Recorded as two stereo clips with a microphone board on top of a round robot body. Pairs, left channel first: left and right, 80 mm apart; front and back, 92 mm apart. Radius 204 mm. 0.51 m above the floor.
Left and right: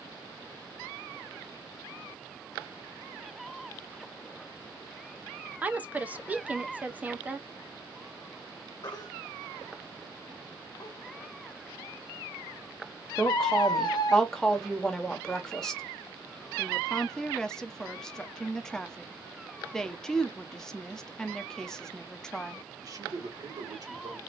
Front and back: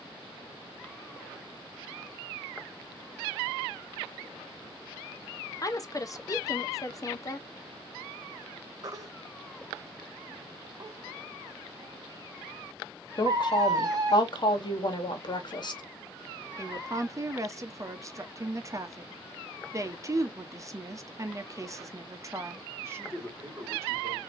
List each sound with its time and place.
5.6 s a woman speaking: 25° right, 1.1 m
8.8 s a baby crying: 130° left, 0.6 m
13.2 s a woman speaking: 10° left, 1.7 m
16.6 s a woman speaking: 170° left, 1.0 m
22.8 s a man speaking: 120° right, 2.5 m